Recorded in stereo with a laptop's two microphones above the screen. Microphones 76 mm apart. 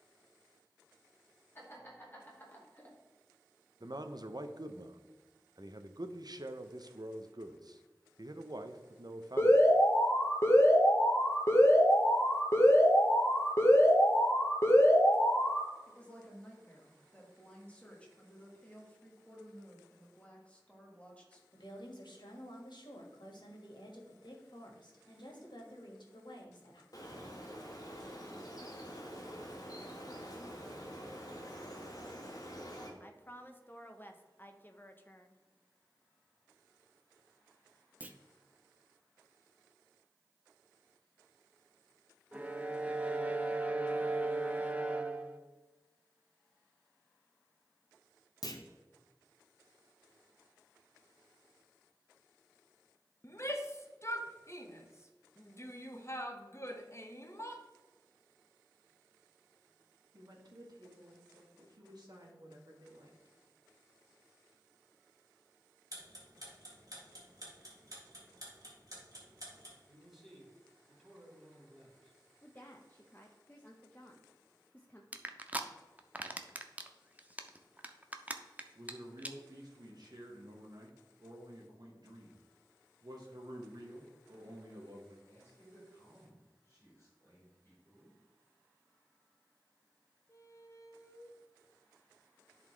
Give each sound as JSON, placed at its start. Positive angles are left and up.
{"t": 1.6, "sound": "laughter", "side_deg": 30, "distance_m": 2.0}
{"t": 3.8, "sound": "a man speaking", "side_deg": -60, "distance_m": 0.6}
{"t": 9.4, "sound": "an alarm", "side_deg": 35, "distance_m": 1.0}
{"t": 15.9, "sound": "a woman speaking", "side_deg": 15, "distance_m": 1.3}
{"t": 21.5, "sound": "a woman speaking", "side_deg": 75, "distance_m": 1.7}
{"t": 26.9, "sound": "a bird", "side_deg": 50, "distance_m": 1.1}
{"t": 33.0, "sound": "a woman speaking", "side_deg": 25, "distance_m": 0.6}
{"t": 38.0, "sound": "a clunk", "side_deg": -20, "distance_m": 0.5}
{"t": 42.3, "sound": "a violin", "side_deg": -20, "distance_m": 0.7}
{"t": 48.4, "sound": "a clunk", "side_deg": 55, "distance_m": 0.8}
{"t": 53.2, "sound": "a shout", "side_deg": 35, "distance_m": 0.8}
{"t": 60.1, "sound": "a woman speaking", "side_deg": -65, "distance_m": 1.8}
{"t": 65.9, "sound": "ticking", "side_deg": -50, "distance_m": 2.0}
{"t": 69.9, "sound": "a man speaking", "side_deg": -5, "distance_m": 3.0}
{"t": 72.4, "sound": "a woman speaking", "side_deg": 25, "distance_m": 0.7}
{"t": 75.1, "sound": "crushing", "side_deg": -20, "distance_m": 0.5}
{"t": 78.8, "sound": "a man speaking", "side_deg": -60, "distance_m": 1.2}
{"t": 85.2, "sound": "a man speaking", "side_deg": 35, "distance_m": 3.5}
{"t": 90.3, "sound": "a squeak", "side_deg": 40, "distance_m": 0.7}